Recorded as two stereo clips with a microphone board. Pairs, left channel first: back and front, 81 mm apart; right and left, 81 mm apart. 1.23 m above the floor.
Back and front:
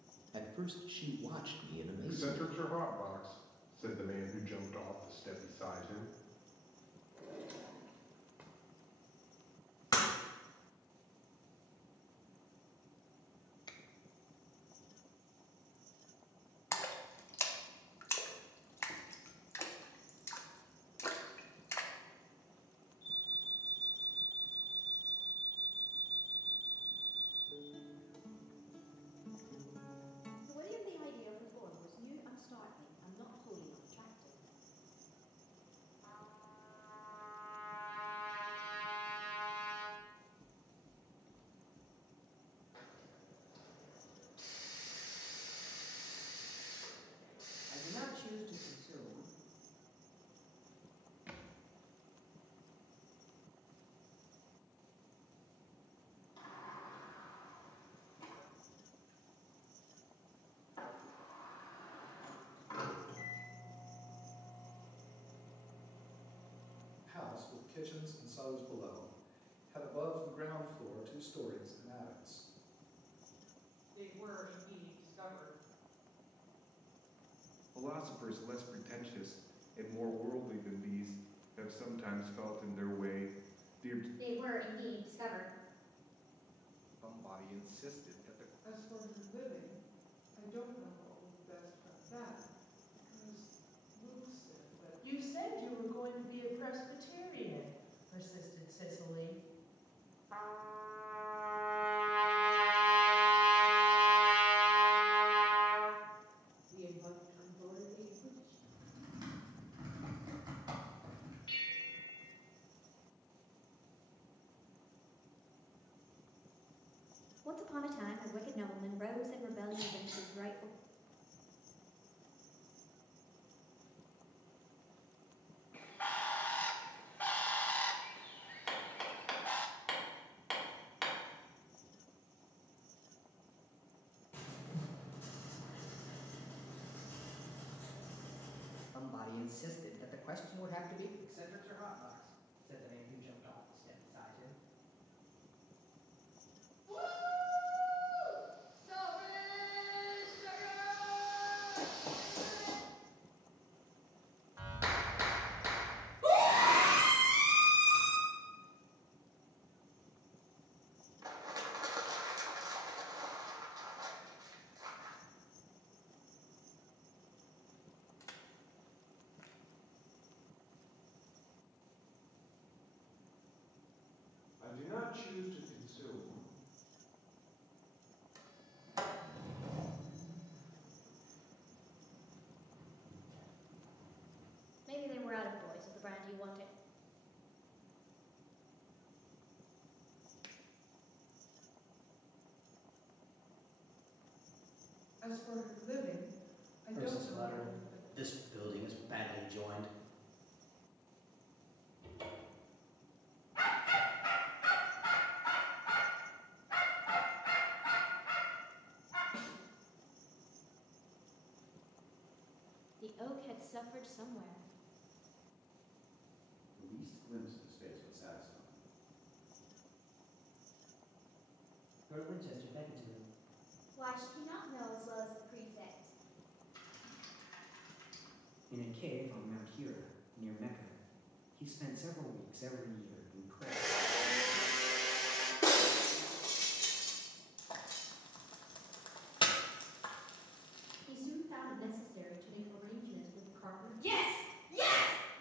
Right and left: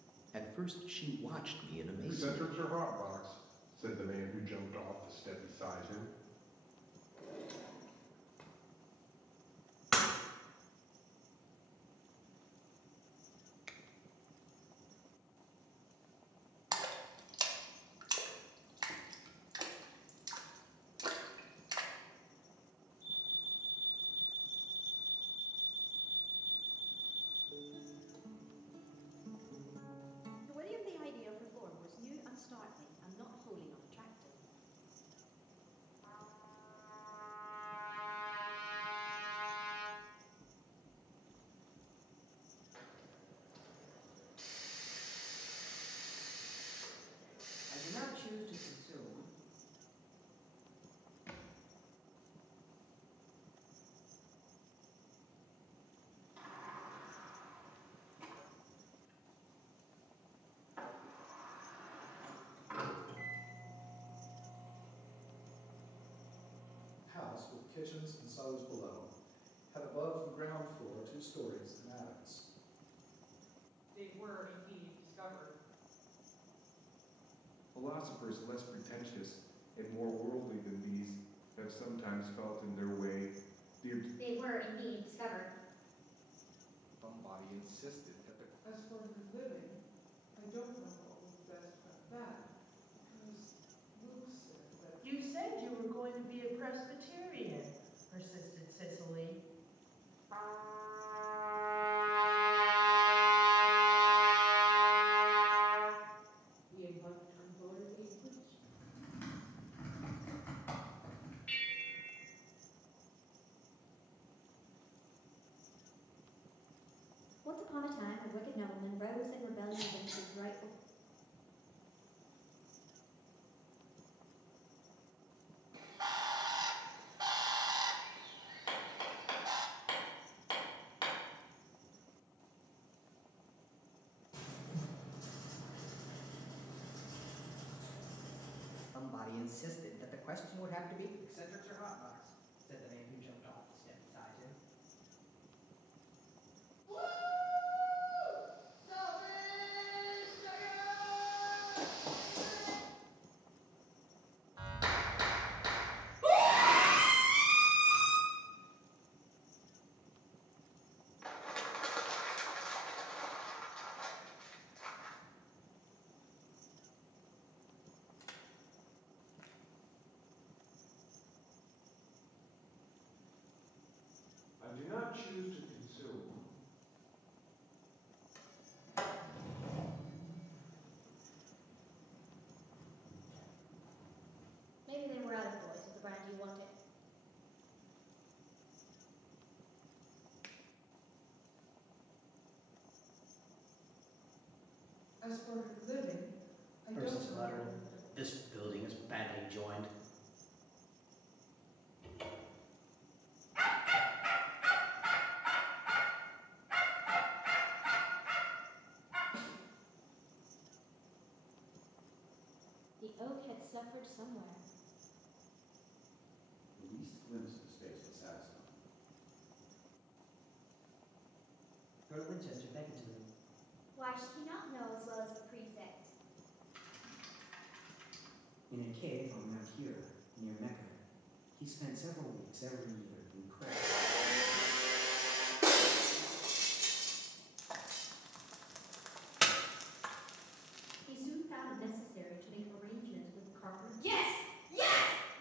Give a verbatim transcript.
At first, she watched me in amazement. Eccentrics are hot, Box, said the man who jumped off to step beside him. To William, the idea of reform was new and startling and not wholly unattractive. I do not choose to consume. House with kitchens and cellars below, had above the ground floor two stories and attics. They were indeed discovered. Philosophers less pretentious and more worldly than these have sometimes felt in their way dear. They were indeed discovered. Somebody insisted that the... As for her living, I don't know what was best about that, because Luke said that... You said you were going to be a Presbyterian, persisted Cicely. We invite authority, please. Once upon a time, a wicked nobleman rose in rebellion against his rightful... Somebody insisted that the question would have to be... Eccentrics are hot, Box, said the man who jumped off to step beside him. Woo! I do not choose to consume. Maybe they were out of boys of the brand you wanted. As for her living, I don't know. Muttered, "This building is badly joined." The oak had suffered somewhere. The least glimpse of space was satisfying. Her Winchester beckoned to him. Why should he not know as well as the prefect? In a cave on Mount Hira, near Mecca, he spent several weeks every year in prayer. He soon found it necessary to make arrangements with the carpenter. Yes! Yes!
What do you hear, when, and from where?
0.3 s a man speaking: 10° left, 1.1 m
2.0 s a man speaking: 105° left, 1.7 m
7.1 s a drawer: 45° right, 1.0 m
9.9 s breaking glass: 175° right, 1.4 m
13.7 s a finger snap: 175° left, 0.6 m
16.7 s a splash: 120° left, 0.6 m
23.0 s an alarm: 135° left, 2.0 m
27.5 s a guitar: 100° left, 0.7 m
30.5 s a woman speaking: 175° right, 1.1 m
36.0 s a trumpet: 115° right, 2 m
40.0 s footsteps: 20° right, 1.4 m; by 41.9 s 75° left, 1.4 m
42.7 s a hiss: 170° right, 2 m
47.7 s a man speaking: 25° left, 1.6 m
51.3 s a thud: 60° right, 0.8 m
56.4 s a sliding door: 160° left, 1.9 m
63.0 s a microwave: 135° left, 2 m
67.0 s a man speaking: 85° right, 4 m
73.9 s a woman speaking: 30° left, 3 m
77.8 s a man speaking: 75° right, 1.2 m
84.2 s a woman speaking: 35° right, 4 m
87.0 s a man speaking: 70° left, 1.0 m
88.6 s a woman speaking: 120° right, 1.8 m
95.0 s a woman speaking: 155° left, 3.5 m
100.3 s a trumpet: 70° left, 0.8 m
106.7 s a woman speaking: 55° right, 3 m
108.6 s typing on a keyboard: 30° right, 2.5 m
111.5 s a bell: 165° right, 0.7 m
117.5 s a woman speaking: 90° right, 1.3 m
119.7 s scissors: straight ahead, 2.5 m
125.7 s a bird: 115° left, 0.6 m
128.7 s hammering: 95° right, 1.9 m
134.3 s writing: 115° right, 3.5 m
138.9 s a man speaking: 140° right, 1.3 m
141.2 s a man speaking: 35° right, 2.5 m
146.9 s a shout: 95° right, 3.5 m
151.8 s running footsteps: 155° left, 1.6 m; by 152.9 s 130° left, 1.9 m
154.6 s a clap: 55° left, 1.6 m
156.2 s a scream: 20° left, 3 m
161.2 s crushing: 15° right, 0.8 m
168.2 s crushing: 135° right, 0.7 m
174.6 s a man speaking: 140° right, 2.0 m
178.3 s a sliding door: 35° right, 0.9 m
184.9 s a woman speaking: 95° left, 1.4 m
190.4 s a finger snap: 20° right, 0.7 m
195.2 s a woman speaking: 115° right, 4 m
196.9 s a man speaking: 15° left, 2 m
202.0 s a cupboard door: 5° right, 1.5 m
203.6 s a dog barking: 170° left, 1.9 m
209.3 s a snare drum: 100° left, 1.2 m
213.0 s a woman speaking: 90° left, 1.2 m
216.8 s a man speaking: 65° right, 2.5 m
222.1 s a man speaking: 5° left, 3 m
224.0 s a woman speaking: 160° right, 1.9 m
226.7 s typing on a keyboard: 160° left, 1.7 m
228.7 s a man speaking: 70° left, 2.0 m
233.6 s a blender: 95° left, 1.7 m
235.6 s breaking glass: 135° left, 1.5 m
237.6 s frying: straight behind, 0.9 m
241.1 s a woman speaking: 30° right, 4 m
244.0 s a shout: 120° right, 3 m